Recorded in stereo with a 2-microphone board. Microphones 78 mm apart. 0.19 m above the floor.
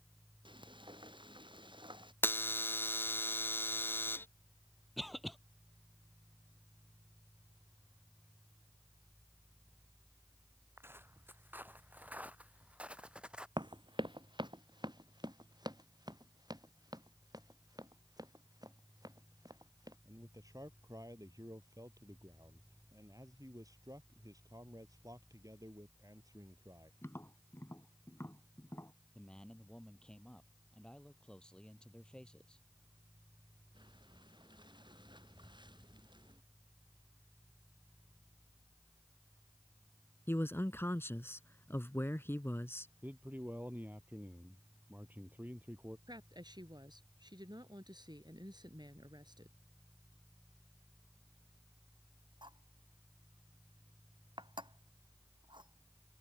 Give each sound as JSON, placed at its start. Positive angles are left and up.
{"t": 0.5, "sound": "frying", "side_deg": -85}
{"t": 2.2, "sound": "a bell", "side_deg": 25}
{"t": 5.0, "sound": "a cough", "side_deg": 0}
{"t": 10.8, "sound": "footsteps", "side_deg": -30}
{"t": 13.6, "sound": "running footsteps", "side_deg": -60}
{"t": 20.1, "sound": "a man speaking", "side_deg": -45}
{"t": 27.0, "sound": "tapping", "side_deg": 35}
{"t": 29.1, "sound": "a man speaking", "side_deg": 10}
{"t": 33.7, "sound": "breathing", "side_deg": -70}
{"t": 40.3, "sound": "a man speaking", "side_deg": 30}
{"t": 43.0, "sound": "a man speaking", "side_deg": -20}
{"t": 46.1, "sound": "a woman speaking", "side_deg": -65}
{"t": 52.4, "sound": "cutlery clinking", "side_deg": -75}